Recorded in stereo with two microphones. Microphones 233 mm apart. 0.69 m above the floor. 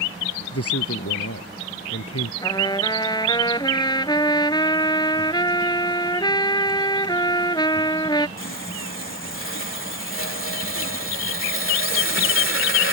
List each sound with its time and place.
0.5 s a man speaking: 85° left
2.4 s a trumpet: 20° left (ahead or behind)
8.4 s sawing: 60° left (ahead or behind)